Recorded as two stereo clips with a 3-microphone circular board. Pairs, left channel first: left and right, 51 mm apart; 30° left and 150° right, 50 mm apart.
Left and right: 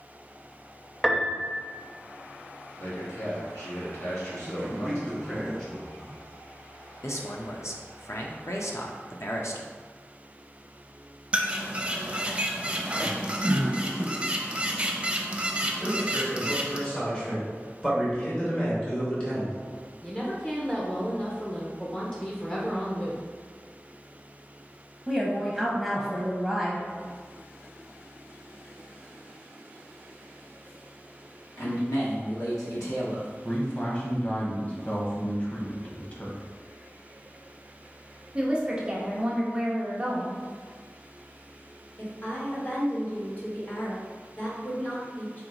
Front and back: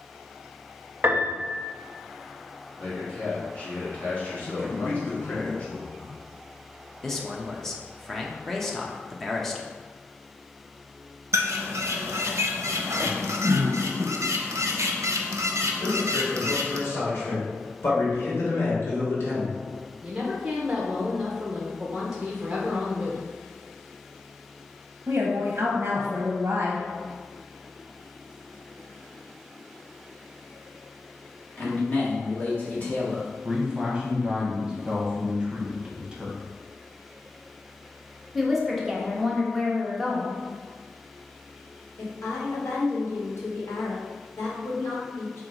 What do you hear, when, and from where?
1.0 s a piano: 175° left, 0.6 m
2.8 s a man speaking: 85° left, 1.8 m
4.5 s a man speaking: 20° left, 0.9 m
7.0 s a man speaking: 115° left, 0.5 m
11.3 s a bird: 155° right, 0.5 m
15.8 s a man speaking: 20° left, 1.4 m
20.0 s a woman speaking: 140° left, 0.7 m
25.1 s a woman speaking: straight behind, 0.6 m
31.6 s a man speaking: 85° left, 1.4 m
33.4 s a man speaking: 145° left, 1.0 m
38.4 s a woman speaking: 70° right, 0.8 m
42.0 s a woman speaking: 35° left, 1.2 m